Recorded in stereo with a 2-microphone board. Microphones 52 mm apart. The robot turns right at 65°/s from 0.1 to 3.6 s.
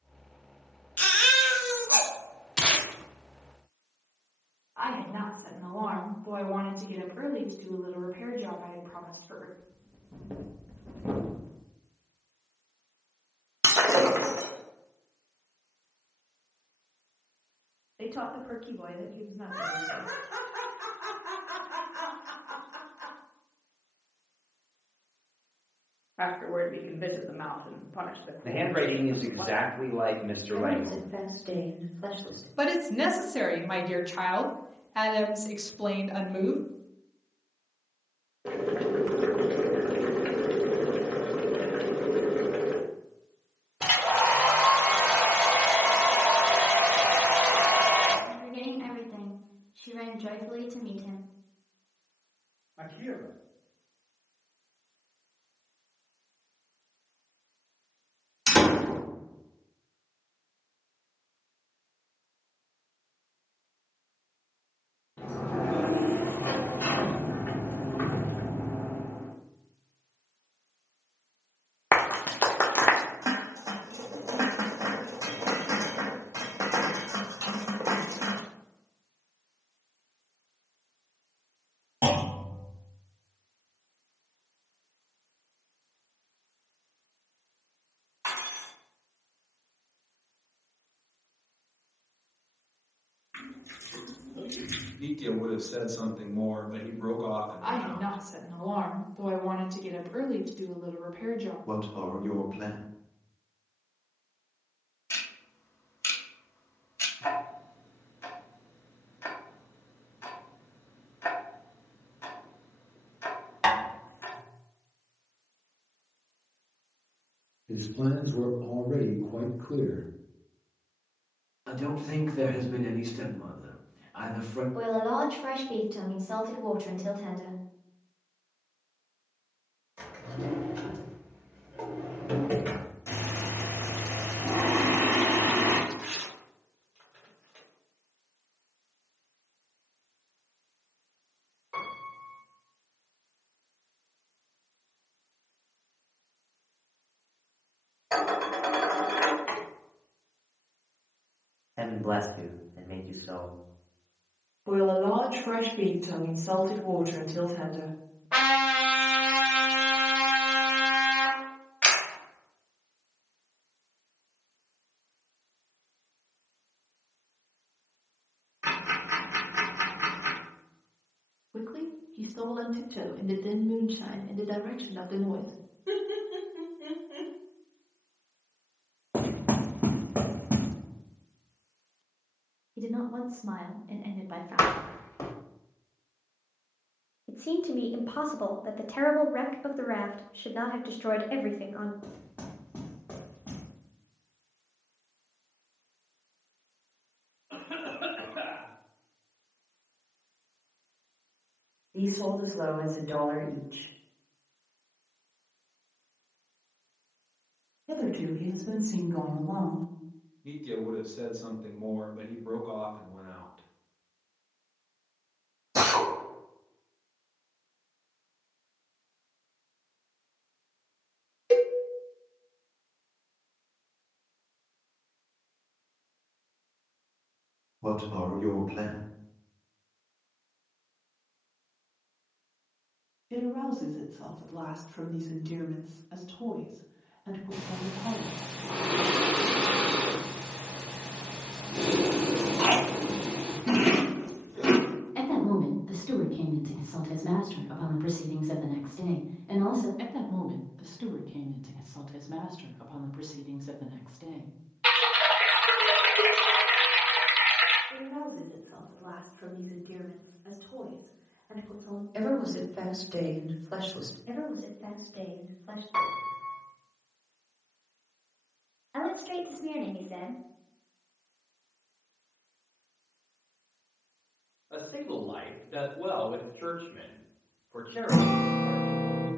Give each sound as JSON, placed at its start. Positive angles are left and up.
{"t": 1.0, "sound": "a baby crying", "azimuth_deg": 145, "distance_m": 0.8}
{"t": 2.6, "sound": "tape being pulled", "side_deg": 10, "distance_m": 0.6}
{"t": 4.8, "sound": "a woman speaking", "side_deg": -35, "distance_m": 1.1}
{"t": 9.6, "sound": "breathing", "side_deg": -25, "distance_m": 0.7}
{"t": 13.6, "sound": "breaking glass", "side_deg": -60, "distance_m": 0.6}
{"t": 18.0, "sound": "a woman speaking", "side_deg": -20, "distance_m": 0.9}
{"t": 19.5, "sound": "laughter", "side_deg": -75, "distance_m": 1.6}
{"t": 26.2, "sound": "a woman speaking", "side_deg": 30, "distance_m": 0.6}
{"t": 28.4, "sound": "a man speaking", "side_deg": -25, "distance_m": 0.7}
{"t": 30.5, "sound": "a woman speaking", "side_deg": -20, "distance_m": 1.6}
{"t": 32.6, "sound": "a woman speaking", "side_deg": -10, "distance_m": 0.6}
{"t": 38.5, "sound": "boiling", "side_deg": -20, "distance_m": 0.7}
{"t": 43.8, "sound": "a hair dryer", "side_deg": -20, "distance_m": 1.7}
{"t": 48.2, "sound": "a woman speaking", "side_deg": 10, "distance_m": 0.7}
{"t": 52.8, "sound": "a man speaking", "side_deg": -15, "distance_m": 1.6}
{"t": 58.5, "sound": "a door slam", "side_deg": 5, "distance_m": 0.8}
{"t": 65.2, "sound": "a sliding door", "side_deg": 40, "distance_m": 0.5}
{"t": 71.9, "sound": "a clap", "side_deg": 35, "distance_m": 0.7}
{"t": 73.2, "sound": "dishes clattering", "side_deg": -80, "distance_m": 0.5}
{"t": 77.4, "sound": "a snare drum", "side_deg": -85, "distance_m": 1.4}
{"t": 82.0, "sound": "a clunk", "side_deg": -45, "distance_m": 1.2}
{"t": 88.2, "sound": "cutlery clinking", "side_deg": -80, "distance_m": 1.8}
{"t": 93.3, "sound": "crushing", "side_deg": -55, "distance_m": 1.6}
{"t": 95.0, "sound": "a man speaking", "side_deg": 5, "distance_m": 1.5}
{"t": 97.6, "sound": "a woman speaking", "side_deg": -5, "distance_m": 1.0}
{"t": 101.7, "sound": "a man speaking", "side_deg": 10, "distance_m": 1.0}
{"t": 105.1, "sound": "ticking", "side_deg": 60, "distance_m": 0.5}
{"t": 107.2, "sound": "ticking", "side_deg": 50, "distance_m": 0.6}
{"t": 113.6, "sound": "tapping", "side_deg": 0, "distance_m": 1.1}
{"t": 117.7, "sound": "a man speaking", "side_deg": 15, "distance_m": 1.4}
{"t": 121.7, "sound": "a man speaking", "side_deg": -15, "distance_m": 1.5}
{"t": 124.7, "sound": "a woman speaking", "side_deg": -20, "distance_m": 1.9}
{"t": 130.0, "sound": "a drawer", "side_deg": -35, "distance_m": 1.3}
{"t": 133.1, "sound": "breathing", "side_deg": 65, "distance_m": 1.2}
{"t": 135.9, "sound": "tearing paper", "side_deg": -25, "distance_m": 1.7}
{"t": 141.7, "sound": "a piano", "side_deg": -20, "distance_m": 1.7}
{"t": 148.1, "sound": "dishes clattering", "side_deg": -15, "distance_m": 1.8}
{"t": 149.5, "sound": "boiling", "side_deg": 15, "distance_m": 1.1}
{"t": 151.8, "sound": "a man speaking", "side_deg": -55, "distance_m": 0.9}
{"t": 154.7, "sound": "a woman speaking", "side_deg": -55, "distance_m": 1.0}
{"t": 158.3, "sound": "a trumpet", "side_deg": -25, "distance_m": 1.4}
{"t": 161.8, "sound": "a camera shutter", "side_deg": 20, "distance_m": 0.8}
{"t": 168.6, "sound": "ticking", "side_deg": -85, "distance_m": 1.6}
{"t": 171.5, "sound": "a woman speaking", "side_deg": -20, "distance_m": 0.9}
{"t": 175.9, "sound": "laughter", "side_deg": -55, "distance_m": 0.9}
{"t": 179.1, "sound": "knocking", "side_deg": -30, "distance_m": 1.0}
{"t": 182.8, "sound": "a woman speaking", "side_deg": -45, "distance_m": 0.6}
{"t": 184.6, "sound": "a door slam", "side_deg": 70, "distance_m": 0.7}
{"t": 187.3, "sound": "a woman speaking", "side_deg": 40, "distance_m": 0.5}
{"t": 192.0, "sound": "knocking", "side_deg": 30, "distance_m": 1.1}
{"t": 197.5, "sound": "a cough", "side_deg": -50, "distance_m": 1.4}
{"t": 201.9, "sound": "a woman speaking", "side_deg": -55, "distance_m": 1.8}
{"t": 207.9, "sound": "a woman speaking", "side_deg": -40, "distance_m": 1.7}
{"t": 210.4, "sound": "a man speaking", "side_deg": -25, "distance_m": 1.0}
{"t": 215.8, "sound": "a drill", "side_deg": -80, "distance_m": 1.4}
{"t": 221.5, "sound": "a cowbell", "side_deg": -25, "distance_m": 1.0}
{"t": 227.8, "sound": "a man speaking", "side_deg": -70, "distance_m": 1.8}
{"t": 233.3, "sound": "a woman speaking", "side_deg": 5, "distance_m": 1.7}
{"t": 237.5, "sound": "breathing", "side_deg": 15, "distance_m": 1.4}
{"t": 242.6, "sound": "chewing", "side_deg": -10, "distance_m": 1.2}
{"t": 245.2, "sound": "a woman speaking", "side_deg": 25, "distance_m": 1.2}
{"t": 250.0, "sound": "a woman speaking", "side_deg": -15, "distance_m": 0.8}
{"t": 254.8, "sound": "typing on a keyboard", "side_deg": -20, "distance_m": 0.5}
{"t": 257.9, "sound": "a woman speaking", "side_deg": -35, "distance_m": 1.5}
{"t": 262.1, "sound": "a woman speaking", "side_deg": -20, "distance_m": 1.9}
{"t": 264.3, "sound": "a woman speaking", "side_deg": 30, "distance_m": 1.4}
{"t": 265.9, "sound": "a piano", "side_deg": 0, "distance_m": 1.1}
{"t": 268.9, "sound": "a woman speaking", "side_deg": -20, "distance_m": 0.9}
{"t": 274.7, "sound": "a man speaking", "side_deg": 30, "distance_m": 1.3}
{"t": 278.1, "sound": "a guitar", "side_deg": 70, "distance_m": 0.8}